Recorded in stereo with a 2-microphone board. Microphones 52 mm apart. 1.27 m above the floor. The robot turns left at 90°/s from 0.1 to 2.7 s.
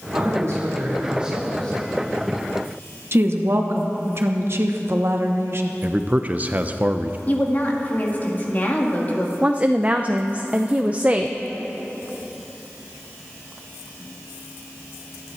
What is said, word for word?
She is welcome, returned the chief of the latter nation. Every purchase has far reach. You would not, for instance, now go to a... Once in the mountains, and he was safe.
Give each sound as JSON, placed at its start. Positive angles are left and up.
{"t": 0.1, "sound": "a man speaking", "azimuth_deg": -60, "distance_m": 4.0}
{"t": 3.1, "sound": "a woman speaking", "side_deg": -55, "distance_m": 1.2}
{"t": 5.8, "sound": "a man speaking", "side_deg": -35, "distance_m": 0.6}
{"t": 7.3, "sound": "a woman speaking", "side_deg": 35, "distance_m": 2.5}
{"t": 9.4, "sound": "a woman speaking", "side_deg": -25, "distance_m": 0.5}